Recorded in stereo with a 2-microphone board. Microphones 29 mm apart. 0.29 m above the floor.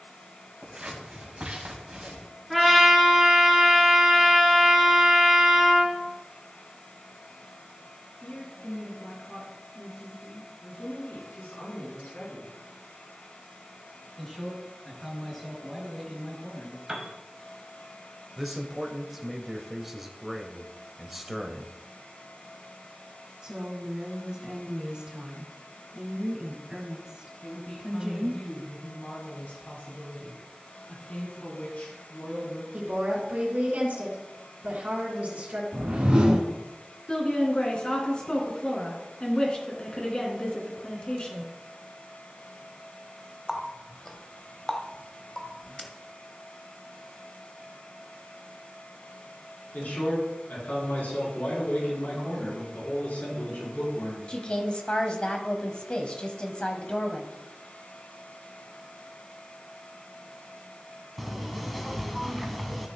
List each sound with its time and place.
0.6 s scissors: 45° right (ahead or behind), 2 m
2.5 s a trumpet: centre (ahead or behind), 2.5 m
8.2 s a woman speaking: 65° left (ahead or behind), 4.5 m
10.6 s a woman speaking: 50° left (ahead or behind), 4 m
14.2 s a man speaking: 5° left (ahead or behind), 3.5 m
16.9 s a piano: 25° right (ahead or behind), 1.4 m
18.4 s a man speaking: 5° right (ahead or behind), 1.0 m
23.4 s a woman speaking: 30° right (ahead or behind), 1.9 m
27.4 s a woman speaking: 60° left (ahead or behind), 1.8 m
32.7 s a woman speaking: 60° right (ahead or behind), 3 m
35.7 s a whoosh: 45° right (ahead or behind), 1.9 m
37.1 s a woman speaking: 30° left (ahead or behind), 2.5 m
43.5 s a running tap: 15° left (ahead or behind), 0.8 m
49.7 s a man speaking: 75° left (ahead or behind), 5 m
54.3 s a woman speaking: 40° left (ahead or behind), 1.3 m
61.2 s knocking: 5° left (ahead or behind), 1.3 m